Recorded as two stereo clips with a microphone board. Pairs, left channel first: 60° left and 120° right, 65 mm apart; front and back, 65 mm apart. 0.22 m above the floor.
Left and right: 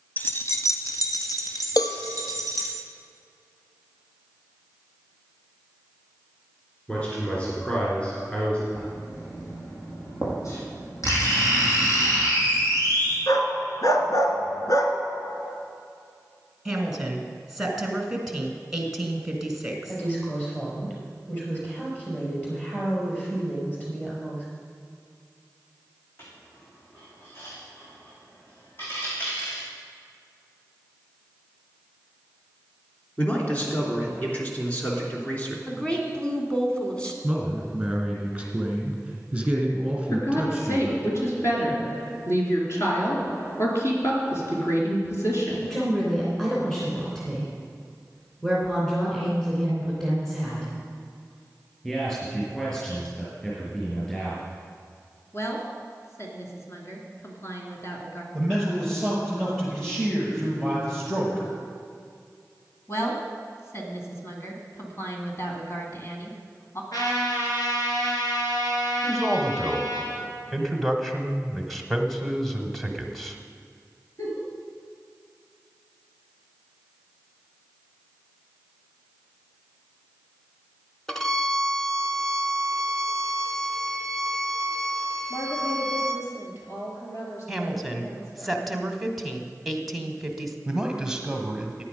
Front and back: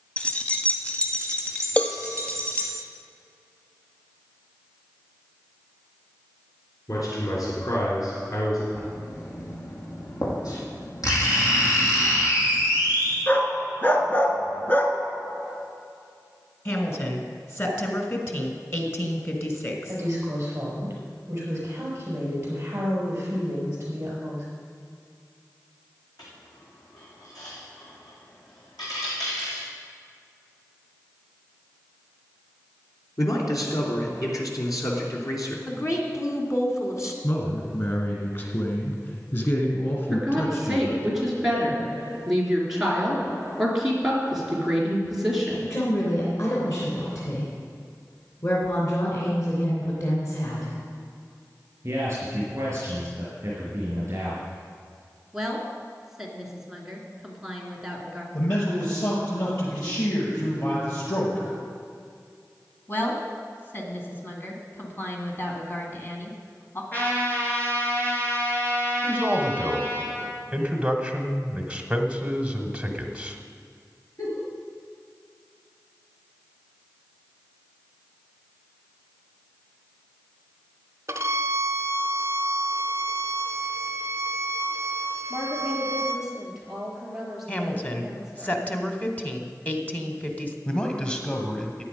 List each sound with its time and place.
0.2 s keys jangling: 50° left, 0.7 m; by 2.7 s 70° left, 3 m
1.8 s a cowbell: 70° left, 0.9 m
6.9 s a man speaking: 10° right, 3 m
8.8 s writing: 25° left, 5 m
13.3 s a dog barking: 60° left, 1.3 m
16.6 s a woman speaking: 35° right, 2 m
19.9 s a woman speaking: 125° left, 5.5 m
26.2 s a dropped coin: 5° left, 4 m
33.2 s a man speaking: 5° right, 3 m
35.7 s a woman speaking: 10° right, 2.5 m
37.2 s a man speaking: 45° right, 2.5 m
40.1 s a woman speaking: 95° left, 4 m
45.6 s a woman speaking: 25° right, 3 m
51.8 s a man speaking: 140° left, 4.5 m
55.3 s a woman speaking: 95° left, 2 m
58.3 s a man speaking: 20° right, 5.5 m
62.9 s a woman speaking: 40° left, 2 m
66.9 s a trumpet: 55° left, 4 m
69.0 s a man speaking: 140° left, 1.2 m
74.2 s a giggle: 30° left, 4.5 m
81.1 s a violin: 145° left, 0.9 m
85.3 s a woman speaking: 100° left, 4 m
87.5 s a woman speaking: 35° right, 1.2 m
90.7 s a man speaking: 55° right, 1.3 m